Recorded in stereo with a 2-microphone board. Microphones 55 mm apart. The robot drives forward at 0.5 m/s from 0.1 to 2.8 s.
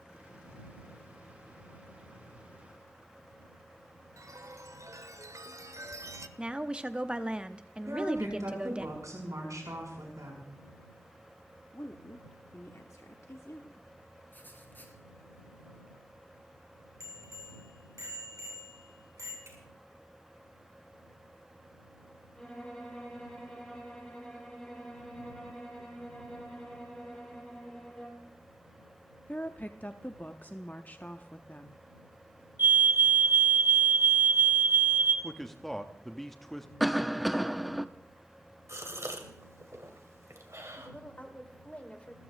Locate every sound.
4.2 s a chime: 70° right (ahead or behind), 0.8 m
6.4 s a woman speaking: 20° right (ahead or behind), 0.9 m
7.9 s a woman speaking: 80° right, 6.5 m
11.7 s a woman speaking: 60° left (ahead or behind), 1.0 m
14.3 s writing: 35° left (ahead or behind), 3 m
17.0 s a bicycle bell: 80° right, 4.5 m
19.4 s a finger snap: 65° right (ahead or behind), 7.5 m
22.4 s a violin: 15° left (ahead or behind), 5.5 m
29.3 s a woman speaking: 30° left (ahead or behind), 0.7 m
32.6 s a fire alarm: 45° right (ahead or behind), 2 m
35.2 s a man speaking: 5° left (ahead or behind), 0.9 m
36.8 s a cough: 5° right (ahead or behind), 0.8 m
38.7 s a gasp: 55° right (ahead or behind), 2 m
40.8 s a woman speaking: 25° left (ahead or behind), 2.5 m